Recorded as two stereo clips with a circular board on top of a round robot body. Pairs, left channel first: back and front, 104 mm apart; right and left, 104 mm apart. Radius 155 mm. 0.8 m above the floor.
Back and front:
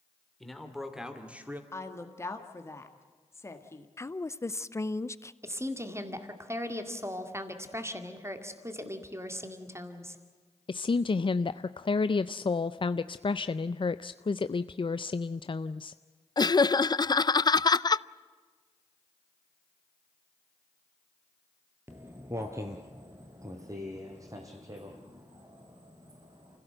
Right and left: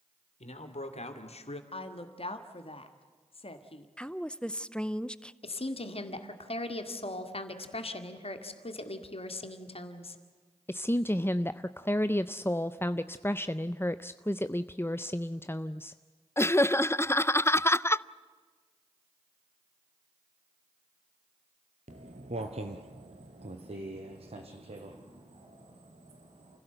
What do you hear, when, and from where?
0.4 s a man speaking: 95° right, 3 m; by 1.6 s 75° right, 2 m
1.7 s a woman speaking: 115° right, 1.6 m
4.0 s a woman speaking: 160° right, 0.9 m
5.4 s a woman speaking: 65° right, 2 m
10.7 s a woman speaking: 155° right, 0.6 m
16.4 s laughter: 150° right, 0.6 m
21.9 s footsteps: 70° left, 1.0 m; by 26.6 s 60° left, 4.5 m